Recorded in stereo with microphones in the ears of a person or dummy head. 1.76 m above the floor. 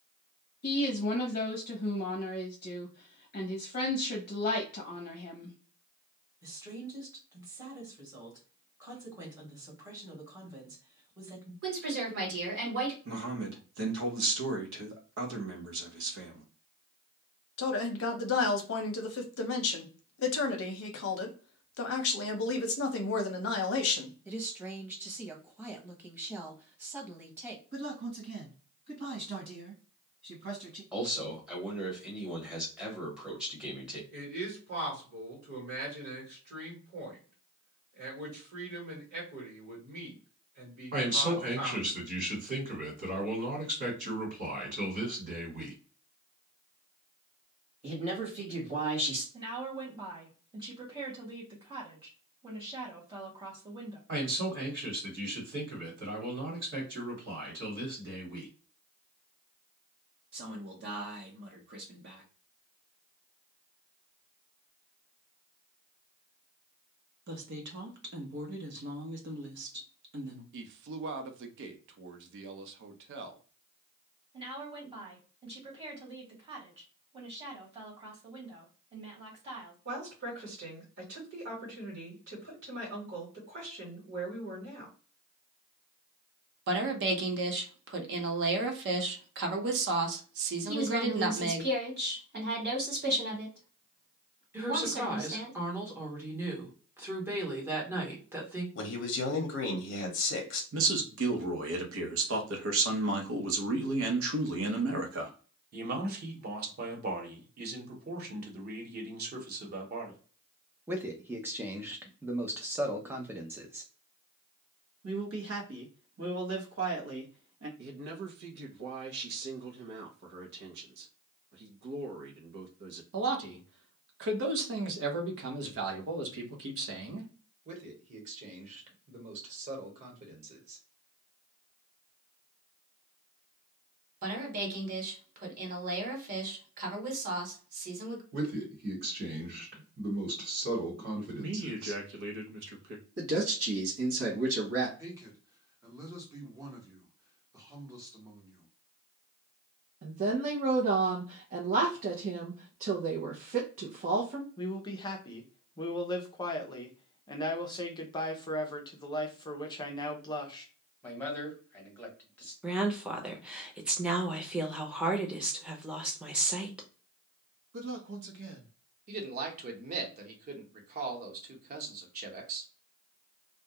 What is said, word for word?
He is one of those to whom honor is due, and his friends should delight to honor him. The strangest and saddest result, consequent on the suppression of the convents, was that Winds Preserved, my dear, and White Muhammad then told the story to the other members of his family. Toda had got the dials pointing to the fifth dimension. Eternity, he called it, though actually I believe it's nothing more than annihilation. It is strange to see a quiet-looking shell suddenly take... Good luck once again. Goodbye, Star dear. She pressed her cheek. Also, I wonder if anyone has ever approached a gaming table. It is possible to imagine an extreme point at which freedom and equity would meet and be... I am so anxious that you should think of it that I will not expect your reply till this day week. He had never figured why she... An hour went by, and she prepared to leave the cottage, when a shadow fell across the window. I am so anxious that you should think of it that I will not expect your reply till this day week. Someone will die, muttered Crispin back. Thus they talked and boarded as long as the list, and then... He flew out of the gate towards the Ellis Hotel. An hour went by, and she prepared to leave the cottage, when a shadow fell across the window in Matlock style. Whilst breakfasting, I took the opportunity to put to my uncle the question where we were now. Butter a baking dish, put in a layer of fish, cover with sauce, season with grated nutmeg. He was loving Missus Peerage, and had no suspicion of it. To her surprise, Arnold already knew, through Bailey that night, that the... When he was young and green, he had six. Missus Gilroy, it appears, thought that her son Michael was really and truly in America. The amount of heat lost by a body is in proportion to the radiating surface of that body. With it, he exchanged the most subtle confidences. We will be happy. We will live quietly, and... He had never figured why she singled him out for her attentions, but he gloried in both those... Alati, could those things ever become as valuable as people keep saying? With it, he exchanged the most subtle confidences. Butter a baking dish, put in a layer of fish, cover with sauce, season with... With it, he exchanged the most subtle confidences. Me ejaculated, Mister Pick. The Dutch cheese inside which a rat... Naked, and let us be one of you, the humblest among you. And then they rode on and laughed at him till they were fit to fall from... We will be happy, we will live quietly, and I will say goodbye forever to the life for which I now blush. My mother, I neglected to... Grandfather, it's now I feel how hard it is to have lost my sight. Good luck once again. He didn't like to admit that he couldn't recall those two cousins of Chebecks.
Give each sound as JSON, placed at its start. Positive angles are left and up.
{"t": 0.6, "sound": "a woman speaking", "side_deg": 45, "distance_m": 0.7}
{"t": 6.4, "sound": "a woman speaking", "side_deg": -20, "distance_m": 1.2}
{"t": 11.6, "sound": "a woman speaking", "side_deg": -55, "distance_m": 1.4}
{"t": 13.1, "sound": "a man speaking", "side_deg": -75, "distance_m": 0.9}
{"t": 17.6, "sound": "a woman speaking", "side_deg": 75, "distance_m": 0.7}
{"t": 24.2, "sound": "a woman speaking", "side_deg": -5, "distance_m": 0.8}
{"t": 27.7, "sound": "a man speaking", "side_deg": -55, "distance_m": 1.6}
{"t": 30.9, "sound": "a man speaking", "side_deg": -5, "distance_m": 1.2}
{"t": 34.1, "sound": "a man speaking", "side_deg": -50, "distance_m": 1.3}
{"t": 40.9, "sound": "a man speaking", "side_deg": -70, "distance_m": 1.4}
{"t": 47.8, "sound": "a man speaking", "side_deg": -35, "distance_m": 1.2}
{"t": 49.3, "sound": "a woman speaking", "side_deg": -25, "distance_m": 0.7}
{"t": 54.1, "sound": "a man speaking", "side_deg": -60, "distance_m": 1.4}
{"t": 60.3, "sound": "a man speaking", "side_deg": -55, "distance_m": 0.7}
{"t": 67.3, "sound": "a woman speaking", "side_deg": -60, "distance_m": 0.8}
{"t": 70.5, "sound": "a man speaking", "side_deg": -65, "distance_m": 0.6}
{"t": 74.3, "sound": "a woman speaking", "side_deg": -25, "distance_m": 1.2}
{"t": 79.8, "sound": "a woman speaking", "side_deg": -65, "distance_m": 1.3}
{"t": 86.7, "sound": "a woman speaking", "side_deg": -65, "distance_m": 0.8}
{"t": 90.7, "sound": "a woman speaking", "side_deg": -65, "distance_m": 1.5}
{"t": 94.5, "sound": "a woman speaking", "side_deg": -15, "distance_m": 1.0}
{"t": 98.8, "sound": "a man speaking", "side_deg": 70, "distance_m": 0.7}
{"t": 100.7, "sound": "a man speaking", "side_deg": -75, "distance_m": 0.7}
{"t": 105.7, "sound": "a man speaking", "side_deg": -50, "distance_m": 1.0}
{"t": 110.9, "sound": "a man speaking", "side_deg": -10, "distance_m": 0.5}
{"t": 115.0, "sound": "a man speaking", "side_deg": -85, "distance_m": 1.1}
{"t": 117.8, "sound": "a man speaking", "side_deg": -65, "distance_m": 0.6}
{"t": 123.1, "sound": "a man speaking", "side_deg": -70, "distance_m": 0.8}
{"t": 127.7, "sound": "a man speaking", "side_deg": -35, "distance_m": 1.0}
{"t": 134.2, "sound": "a woman speaking", "side_deg": -50, "distance_m": 1.1}
{"t": 138.3, "sound": "a man speaking", "side_deg": -60, "distance_m": 1.4}
{"t": 141.2, "sound": "a man speaking", "side_deg": -65, "distance_m": 0.7}
{"t": 143.2, "sound": "a man speaking", "side_deg": -80, "distance_m": 1.1}
{"t": 145.0, "sound": "a man speaking", "side_deg": -15, "distance_m": 0.9}
{"t": 150.0, "sound": "a woman speaking", "side_deg": -45, "distance_m": 0.5}
{"t": 154.6, "sound": "a man speaking", "side_deg": 25, "distance_m": 0.5}
{"t": 161.0, "sound": "a man speaking", "side_deg": 10, "distance_m": 1.0}
{"t": 162.6, "sound": "a woman speaking", "side_deg": 0, "distance_m": 0.6}
{"t": 167.7, "sound": "a man speaking", "side_deg": -65, "distance_m": 0.7}
{"t": 169.1, "sound": "a man speaking", "side_deg": -45, "distance_m": 0.9}